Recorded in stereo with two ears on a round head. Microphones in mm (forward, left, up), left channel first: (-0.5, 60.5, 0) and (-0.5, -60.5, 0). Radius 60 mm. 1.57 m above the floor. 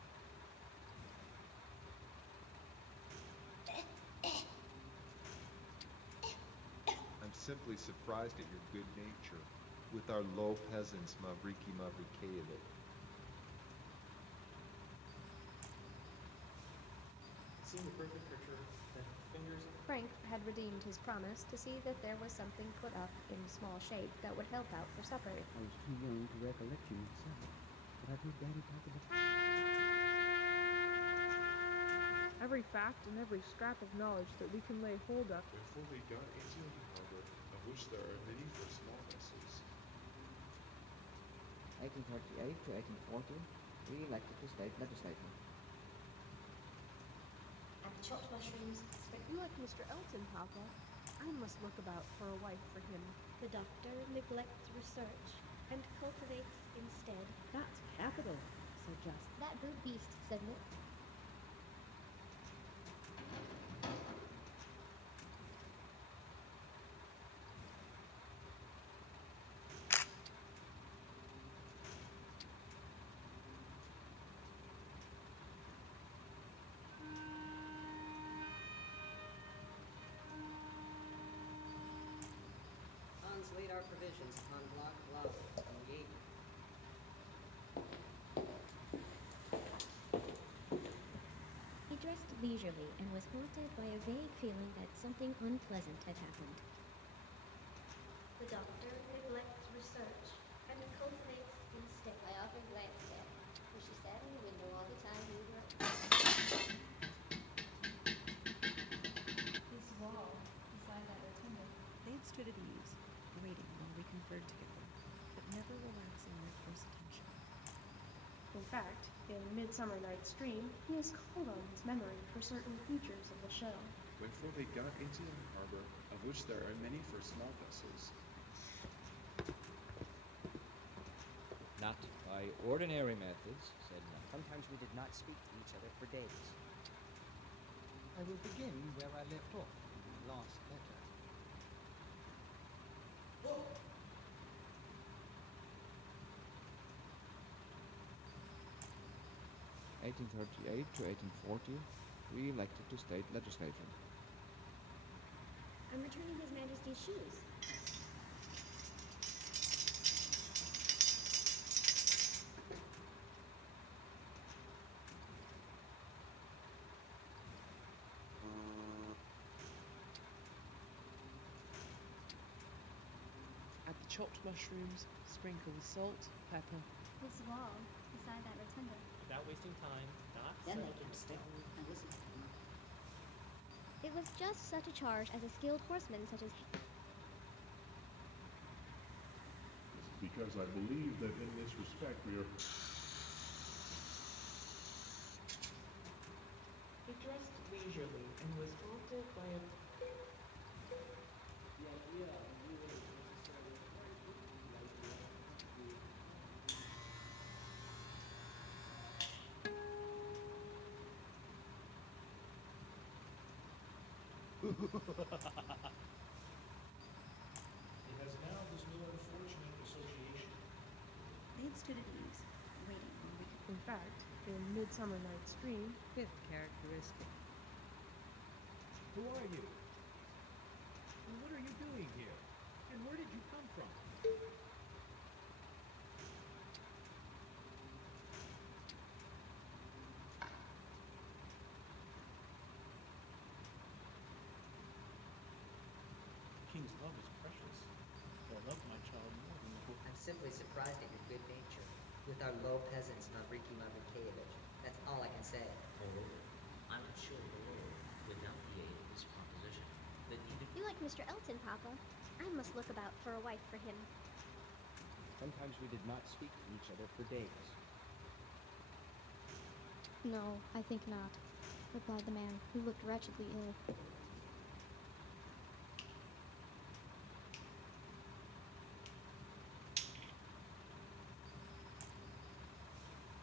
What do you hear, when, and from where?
3.7 s a cough: 55° left (ahead or behind), 3 m
7.2 s a man speaking: 5° right (ahead or behind), 1.5 m
13.0 s a child speaking: 25° left (ahead or behind), 5 m
17.6 s a man speaking: 50° left (ahead or behind), 6 m
19.9 s a woman speaking: 25° left (ahead or behind), 1.4 m
25.5 s a man speaking: 50° left (ahead or behind), 1.2 m
29.1 s a trumpet: 85° left, 1.7 m
32.4 s a woman speaking: 70° left (ahead or behind), 0.5 m
35.5 s a man speaking: 55° left (ahead or behind), 4 m
41.8 s a man speaking: 35° right (ahead or behind), 1.5 m
47.8 s a woman speaking: 40° left (ahead or behind), 8.5 m
49.3 s a woman speaking: 20° right (ahead or behind), 1.4 m
53.4 s a woman speaking: 50° right (ahead or behind), 1.8 m
57.5 s a woman speaking: 55° left (ahead or behind), 1.5 m
59.4 s a woman speaking: 30° right (ahead or behind), 2.5 m
63.2 s a rattle: 35° left (ahead or behind), 7.5 m
69.9 s a camera shutter: 15° left (ahead or behind), 0.6 m
76.9 s a flute: 35° right (ahead or behind), 5.5 m
83.2 s a man speaking: 55° left (ahead or behind), 4 m
85.2 s footsteps: 60° left (ahead or behind), 4.5 m; by 91.3 s 45° left (ahead or behind), 3 m
91.9 s a woman speaking: 60° right (ahead or behind), 1.9 m
98.4 s a woman speaking: 85° left, 8 m
102.2 s a woman speaking: 30° left (ahead or behind), 5 m
105.8 s dishes clattering: 10° left (ahead or behind), 0.8 m
109.7 s a woman speaking: 20° right (ahead or behind), 7 m
112.0 s a woman speaking: 55° right (ahead or behind), 0.8 m
118.5 s a woman speaking: 15° left (ahead or behind), 3 m
124.2 s a man speaking: 70° right (ahead or behind), 3 m
128.4 s footsteps: 25° left (ahead or behind), 1.9 m; by 132.8 s 35° right (ahead or behind), 5 m
131.8 s a man speaking: 45° right (ahead or behind), 0.8 m
134.3 s a man speaking: 25° right (ahead or behind), 0.7 m
138.2 s a man speaking: 5° right (ahead or behind), 1.9 m
143.4 s a shout: 85° left, 9.5 m
150.0 s a man speaking: 40° right (ahead or behind), 0.5 m
155.9 s a woman speaking: 50° right (ahead or behind), 3.5 m
157.6 s cutlery clinking: 55° right (ahead or behind), 1.5 m
162.6 s a door slam: 70° right (ahead or behind), 3 m
168.4 s typing on a keyboard: 40° right (ahead or behind), 0.7 m
173.9 s a woman speaking: 60° right (ahead or behind), 0.6 m
177.2 s a woman speaking: 15° left (ahead or behind), 3 m
179.2 s a man speaking: 45° right (ahead or behind), 1.6 m
180.7 s a woman speaking: 35° left (ahead or behind), 4 m
184.0 s a woman speaking: 45° left (ahead or behind), 0.5 m
186.7 s a snare drum: 75° left (ahead or behind), 0.5 m
189.9 s a man speaking: 25° right (ahead or behind), 3 m
192.6 s a hiss: 80° left, 0.9 m
195.5 s a rattle: 75° right (ahead or behind), 1.9 m
197.1 s a woman speaking: 10° left (ahead or behind), 6.5 m
199.7 s dishes clattering: 65° left (ahead or behind), 6 m
201.8 s a man speaking: 75° left (ahead or behind), 4.5 m
206.7 s a buzzer: 25° left (ahead or behind), 5 m
209.7 s a guitar: 75° left (ahead or behind), 0.9 m
214.6 s laughter: 10° left (ahead or behind), 0.6 m
218.1 s a man speaking: 45° left (ahead or behind), 10 m
221.6 s a woman speaking: 80° left, 2.5 m
223.7 s a woman speaking: 15° right (ahead or behind), 1.6 m
226.2 s a man speaking: 80° left, 0.7 m
229.2 s a man speaking: 65° right (ahead or behind), 1.6 m
234.2 s a cowbell: 80° left, 1.6 m
240.4 s chopping: 5° right (ahead or behind), 9.5 m
246.6 s a man speaking: 50° right (ahead or behind), 2 m
250.1 s a man speaking: 80° left, 4.5 m
256.0 s a man speaking: 85° left, 6 m
260.8 s a woman speaking: 5° left (ahead or behind), 1.3 m
265.4 s a man speaking: 35° right (ahead or behind), 1.3 m
270.2 s a woman speaking: 30° left (ahead or behind), 0.9 m
273.9 s a finger snap: 55° left (ahead or behind), 3 m
280.0 s frying: 50° right (ahead or behind), 0.7 m